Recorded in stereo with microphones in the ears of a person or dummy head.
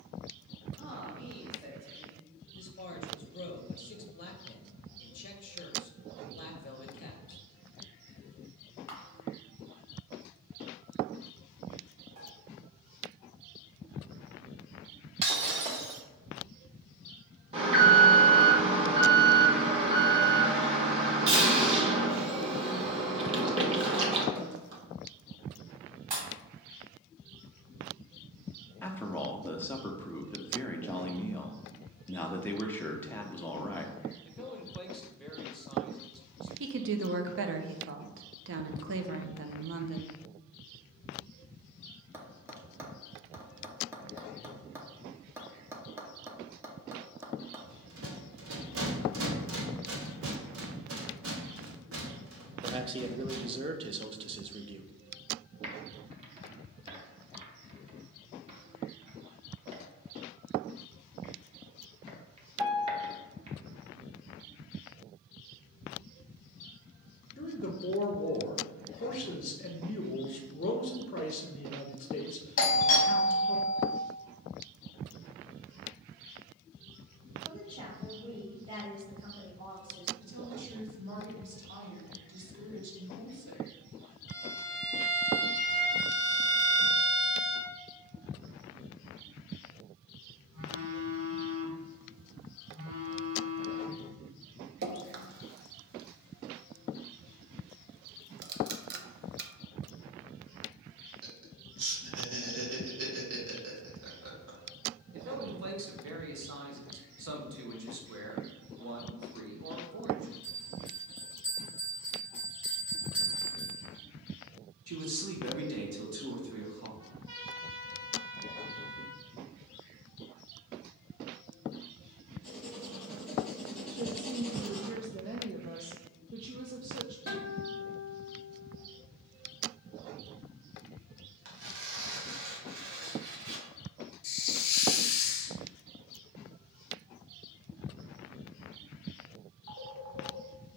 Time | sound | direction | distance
0.8 | a man speaking | 20° right (ahead or behind) | 1.1 m
2.5 | a man speaking | 35° left (ahead or behind) | 0.7 m
8.9 | a camera shutter | 5° left (ahead or behind) | 0.9 m
12.2 | a pop | 55° right (ahead or behind) | 1.7 m
15.2 | breaking glass | 30° right (ahead or behind) | 1.1 m
17.5 | an alarm | 20° right (ahead or behind) | 1.0 m
24.4 | dripping | 60° right (ahead or behind) | 1.4 m
26.1 | a pop | 25° right (ahead or behind) | 1.9 m
28.8 | a man speaking | 20° left (ahead or behind) | 0.6 m
34.2 | a man speaking | 10° left (ahead or behind) | 0.8 m
36.6 | a woman speaking | 60° right (ahead or behind) | 0.5 m
42.1 | tapping | 10° right (ahead or behind) | 0.7 m
47.7 | a rattle | 75° right (ahead or behind) | 1.7 m
52.6 | a man speaking | 25° right (ahead or behind) | 0.5 m
55.6 | typing on a keyboard | 25° right (ahead or behind) | 1.1 m
62.6 | a piano | 15° right (ahead or behind) | 0.5 m
67.4 | a man speaking | 40° left (ahead or behind) | 0.6 m
72.6 | a doorbell | 45° left (ahead or behind) | 1.0 m
77.4 | a woman speaking | 30° right (ahead or behind) | 1.6 m
80.2 | a woman speaking | 60° right (ahead or behind) | 1.7 m
84.3 | a violin | 10° left (ahead or behind) | 1.0 m
90.5 | a phone buzzing | 80° right | 1.8 m
94.8 | dripping | 45° right (ahead or behind) | 0.6 m
101.2 | laughter | 85° right | 1.6 m
105.1 | a man speaking | 75° right (ahead or behind) | 1.0 m
110.4 | a bell | 35° right (ahead or behind) | 1.6 m
114.9 | a man speaking | 70° right (ahead or behind) | 1.3 m
117.0 | a trumpet | 25° right (ahead or behind) | 1.6 m
122.4 | writing | 5° left (ahead or behind) | 1.0 m
123.9 | a woman speaking | 45° right (ahead or behind) | 0.5 m
127.3 | a guitar | 50° right (ahead or behind) | 1.6 m
131.4 | tearing paper | 60° right (ahead or behind) | 0.9 m
134.2 | a hiss | 60° left (ahead or behind) | 0.8 m
139.7 | a phone ringing | 80° right | 0.7 m